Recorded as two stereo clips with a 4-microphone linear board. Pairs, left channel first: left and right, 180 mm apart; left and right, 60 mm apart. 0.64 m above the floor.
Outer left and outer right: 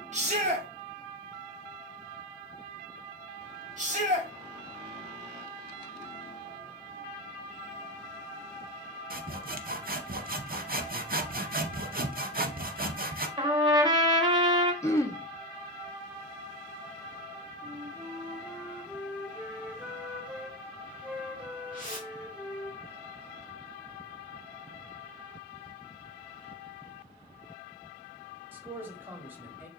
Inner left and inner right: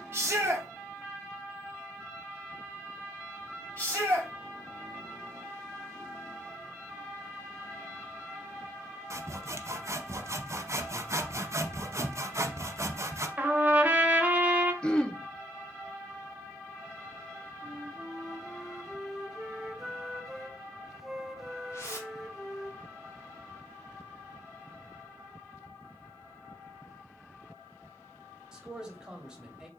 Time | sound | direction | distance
0.1 | a shout | 40° right (ahead or behind) | 0.8 m
3.8 | a shout | 40° right (ahead or behind) | 1.6 m
9.1 | sawing | 50° right (ahead or behind) | 0.7 m
13.4 | a trumpet | 25° right (ahead or behind) | 1.0 m
14.8 | throat clearing | 15° left (ahead or behind) | 0.6 m
17.6 | a flute | 5° right (ahead or behind) | 0.6 m
21.7 | a whoosh | 45° left (ahead or behind) | 1.6 m
28.5 | a man speaking | 10° right (ahead or behind) | 1.5 m